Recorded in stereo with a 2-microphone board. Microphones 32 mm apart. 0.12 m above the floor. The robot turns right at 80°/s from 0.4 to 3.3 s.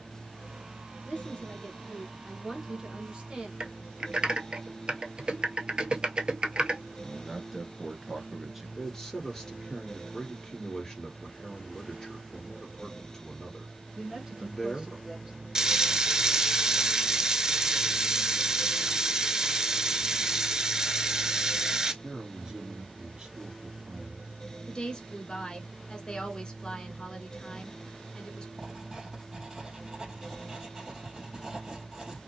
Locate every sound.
1.1 s a woman speaking: 65° left, 1.9 m; by 3.5 s 115° right, 1.9 m
3.6 s typing on a keyboard: 35° right (ahead or behind), 0.7 m
7.0 s a man speaking: 10° right (ahead or behind), 1.3 m
8.8 s a man speaking: 15° left (ahead or behind), 1.9 m
14.0 s a woman speaking: 25° right (ahead or behind), 1.5 m
15.6 s frying: 25° right (ahead or behind), 0.6 m
22.0 s a man speaking: 20° right (ahead or behind), 2.0 m
24.7 s a woman speaking: 25° left (ahead or behind), 1.2 m
28.6 s writing: 20° right (ahead or behind), 2.0 m